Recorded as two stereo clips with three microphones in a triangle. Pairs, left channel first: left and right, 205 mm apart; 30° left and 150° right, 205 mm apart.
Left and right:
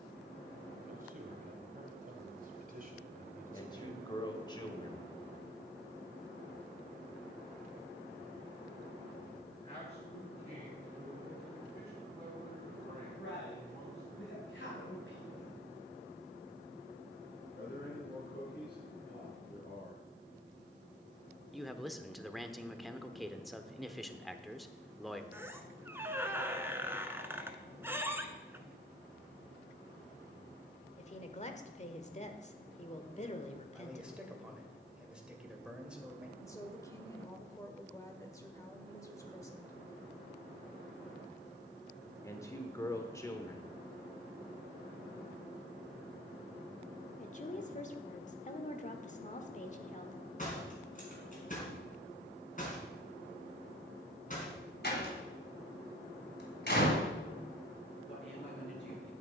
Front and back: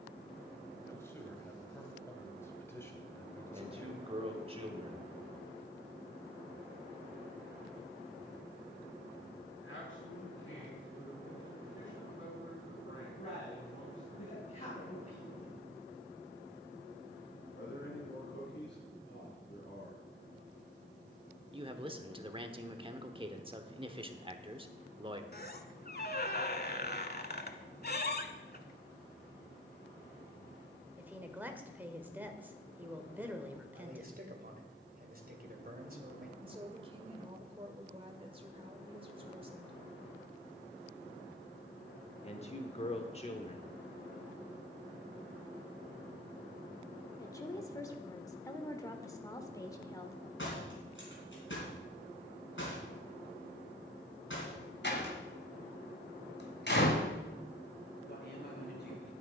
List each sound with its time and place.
0.8 s a man speaking: 50° right, 2.0 m
3.5 s a man speaking: 155° left, 1.8 m
9.6 s a man speaking: 35° left, 5 m
13.2 s a man speaking: 85° left, 3.5 m
17.5 s a man speaking: 55° left, 4 m
21.5 s a man speaking: straight behind, 0.9 m
25.3 s a squeak: 10° right, 0.9 m
31.0 s a woman speaking: 130° left, 1.2 m
33.7 s a man speaking: 175° right, 2 m
36.4 s a woman speaking: 160° left, 1.7 m
42.2 s a man speaking: 30° left, 1.0 m
47.2 s a woman speaking: 90° left, 1.1 m
50.4 s a door slam: 40° left, 4 m
54.8 s a door slam: 55° left, 2 m
58.1 s a woman speaking: 65° left, 6 m